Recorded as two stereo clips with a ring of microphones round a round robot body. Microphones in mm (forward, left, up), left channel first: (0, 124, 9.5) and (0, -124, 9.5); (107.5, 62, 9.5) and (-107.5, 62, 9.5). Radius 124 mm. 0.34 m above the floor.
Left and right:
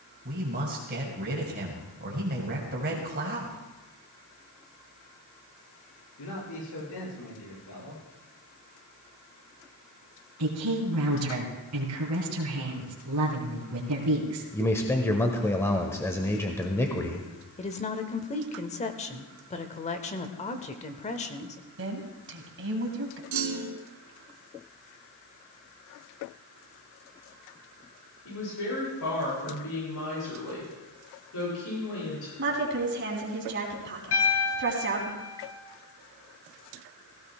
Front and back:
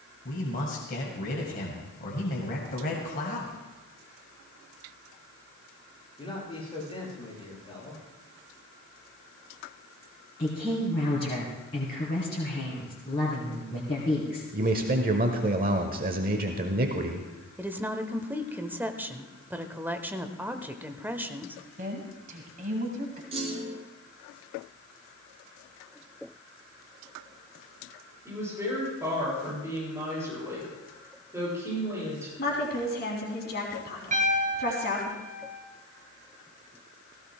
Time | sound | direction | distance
0.2 | a man speaking | 45° right | 2 m
6.2 | a man speaking | 65° left | 7 m
10.4 | a woman speaking | 70° right | 3 m
14.5 | a man speaking | 165° left | 1.0 m
17.6 | a woman speaking | 110° left | 1.0 m
21.8 | a woman speaking | 125° right | 1.9 m
23.3 | a clunk | 110° right | 1.4 m
28.2 | a woman speaking | 105° left | 8 m
32.4 | a woman speaking | 50° right | 3.5 m
34.1 | a piano | 125° left | 3.5 m